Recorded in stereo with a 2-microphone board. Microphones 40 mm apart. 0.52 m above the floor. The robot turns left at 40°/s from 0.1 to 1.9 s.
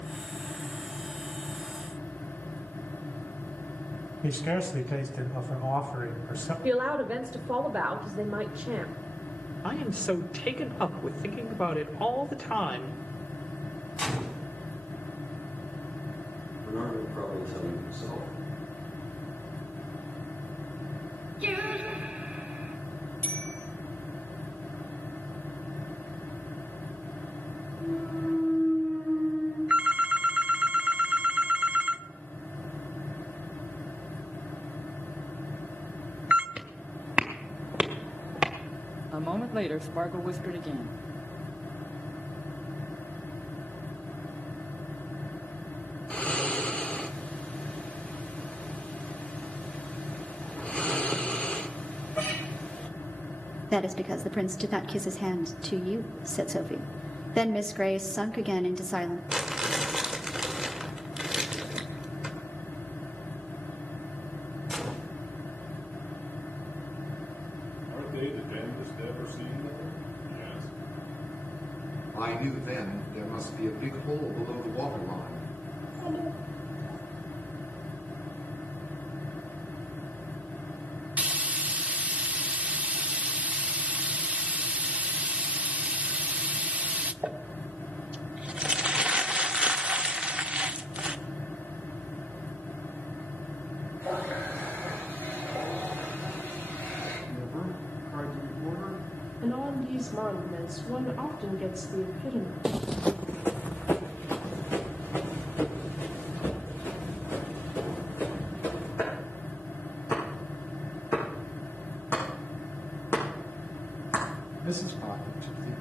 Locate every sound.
4.2 s a man speaking: 60° left (ahead or behind), 3.5 m
6.6 s a woman speaking: 40° right (ahead or behind), 1.3 m
9.6 s a woman speaking: 30° left (ahead or behind), 1.3 m
14.0 s a gunshot: 15° left (ahead or behind), 5 m
16.6 s a man speaking: 75° left (ahead or behind), 5 m
21.4 s singing: 30° right (ahead or behind), 1.6 m
23.2 s a bicycle bell: 55° left (ahead or behind), 8 m
27.8 s a clunk: 15° left (ahead or behind), 2.0 m
29.7 s a phone ringing: 35° right (ahead or behind), 0.6 m
36.6 s footsteps: 25° right (ahead or behind), 3 m; by 38.5 s 15° right (ahead or behind), 1.8 m
39.1 s a man speaking: 10° right (ahead or behind), 0.8 m
46.1 s snoring: 35° left (ahead or behind), 0.9 m
52.1 s a guitar: 65° left (ahead or behind), 6.5 m
53.7 s a woman speaking: 10° left (ahead or behind), 1.0 m
59.3 s crumpling: 10° right (ahead or behind), 1.9 m
64.7 s a gunshot: 10° left (ahead or behind), 2.0 m
67.9 s a man speaking: 75° left (ahead or behind), 8 m
72.1 s a man speaking: 65° left (ahead or behind), 5.5 m
75.8 s a child speaking: 75° left (ahead or behind), 7 m
81.2 s frying: 35° right (ahead or behind), 0.5 m
87.2 s crumpling: 30° right (ahead or behind), 0.7 m
94.0 s a running tap: 80° left, 7.5 m
97.3 s a man speaking: 20° left (ahead or behind), 4.5 m
99.4 s a woman speaking: centre (ahead or behind), 1.6 m
102.7 s running footsteps: 20° right (ahead or behind), 0.6 m; by 108.9 s 65° left (ahead or behind), 9.5 m
109.0 s chopping: 70° left (ahead or behind), 8 m
114.6 s a man speaking: 70° left (ahead or behind), 3.5 m